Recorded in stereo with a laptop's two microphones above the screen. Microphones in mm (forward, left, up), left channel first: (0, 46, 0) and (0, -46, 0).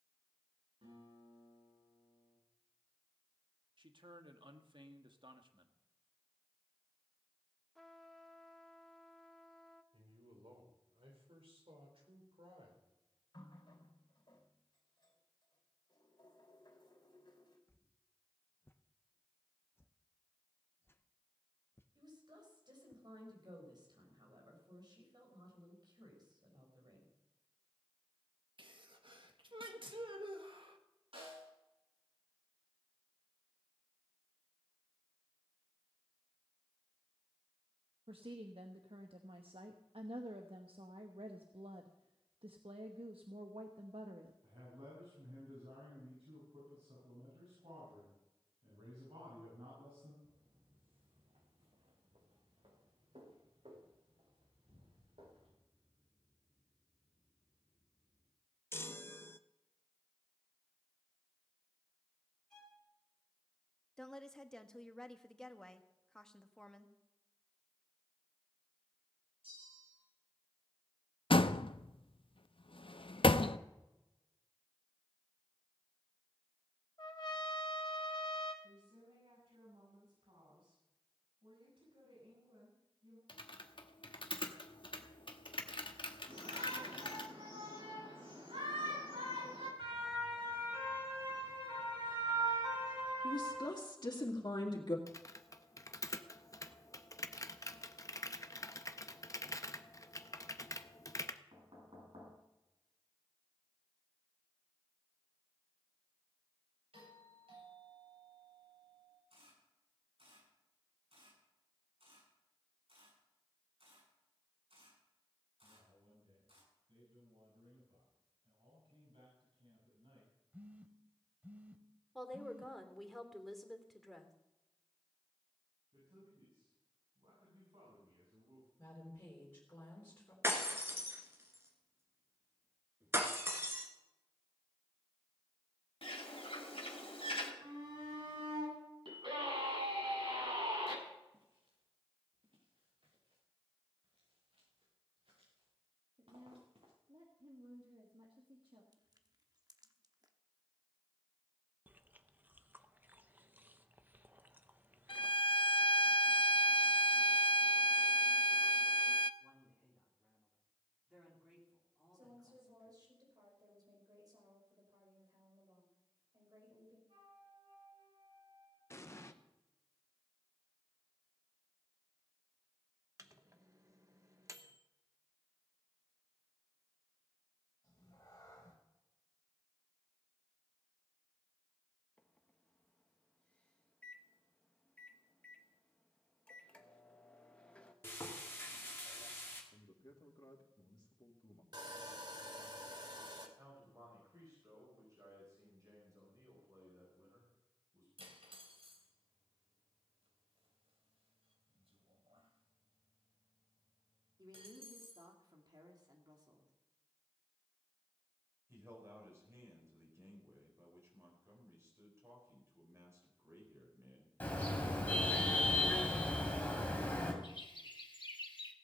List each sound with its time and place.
0.8 s a guitar: 85° right, 9.5 m
3.8 s a man speaking: 60° right (ahead or behind), 1.4 m
7.8 s a trumpet: 5° left (ahead or behind), 0.7 m
9.9 s a man speaking: 80° right, 4 m
13.3 s a running tap: 50° left (ahead or behind), 3 m
17.7 s a whoosh: 25° left (ahead or behind), 0.7 m
21.9 s a woman speaking: 50° right (ahead or behind), 4 m
28.6 s a sneeze: 60° right (ahead or behind), 1.6 m
31.1 s a snare drum: 80° right, 7.5 m
38.1 s a woman speaking: 75° right (ahead or behind), 0.9 m
44.4 s a man speaking: 85° right, 7 m
50.2 s footsteps: 50° right (ahead or behind), 2.5 m; by 55.5 s 80° right, 8.5 m
54.5 s an explosion: 75° right (ahead or behind), 9 m
58.7 s a chime: 25° left (ahead or behind), 0.7 m
62.5 s a violin: 10° left (ahead or behind), 5 m
64.0 s a woman speaking: 5° left (ahead or behind), 1.4 m
69.4 s a bell: 75° right (ahead or behind), 8 m
71.3 s a door slam: 65° left (ahead or behind), 0.5 m
77.0 s a trumpet: 50° left (ahead or behind), 1.2 m
78.6 s a woman speaking: 80° right, 6 m
83.3 s typing on a keyboard: 60° left (ahead or behind), 1.1 m
86.3 s a shout: 80° right, 9 m
89.8 s a siren: 65° right (ahead or behind), 6 m; by 93.7 s 45° right (ahead or behind), 4.5 m
93.2 s a woman speaking: 50° left (ahead or behind), 2.5 m
95.1 s typing on a keyboard: 35° left (ahead or behind), 0.6 m
101.5 s knocking: 70° right (ahead or behind), 5.5 m
106.9 s a doorbell: 80° right, 8.5 m
109.3 s a camera shutter: 90° right, 8.5 m
115.6 s a man speaking: 70° right (ahead or behind), 7 m
120.5 s a phone buzzing: 15° right (ahead or behind), 1.3 m
122.2 s a woman speaking: centre (ahead or behind), 2.5 m
125.9 s a man speaking: 75° right (ahead or behind), 7 m
128.8 s a woman speaking: 20° left (ahead or behind), 3.5 m
130.4 s breaking glass: 25° right (ahead or behind), 1.8 m
136.0 s a bird: 80° left, 2.5 m
137.6 s a shout: 55° right (ahead or behind), 9 m
139.1 s a scream: 65° right (ahead or behind), 6.5 m
141.3 s footsteps: 55° right (ahead or behind), 3.5 m; by 146.9 s 80° right, 6 m
146.2 s a woman speaking: 70° right (ahead or behind), 2 m
148.9 s crushing: 45° right (ahead or behind), 0.8 m
151.9 s chewing: 20° right (ahead or behind), 0.5 m
155.1 s a violin: 65° left (ahead or behind), 0.5 m
159.4 s a man speaking: 10° right (ahead or behind), 3 m
162.1 s a woman speaking: 40° right (ahead or behind), 5 m
167.1 s a flute: 80° right, 6.5 m
168.9 s an explosion: 30° left (ahead or behind), 0.9 m
173.2 s a microwave: 35° right (ahead or behind), 0.8 m
177.8 s a cat meowing: 40° left (ahead or behind), 3 m
182.2 s a microwave: 15° left (ahead or behind), 0.9 m
188.0 s frying: 25° left (ahead or behind), 2 m
189.7 s a man speaking: 45° left (ahead or behind), 2 m
191.7 s sawing: 55° right (ahead or behind), 2.5 m
193.6 s a man speaking: 35° right (ahead or behind), 5.5 m
198.2 s cutlery clinking: 85° right, 3 m
204.4 s a man speaking: 45° right (ahead or behind), 2 m
208.7 s a man speaking: 30° right (ahead or behind), 4 m
214.4 s a car horn: 20° left (ahead or behind), 2.5 m
217.4 s a bird: 55° left (ahead or behind), 1.7 m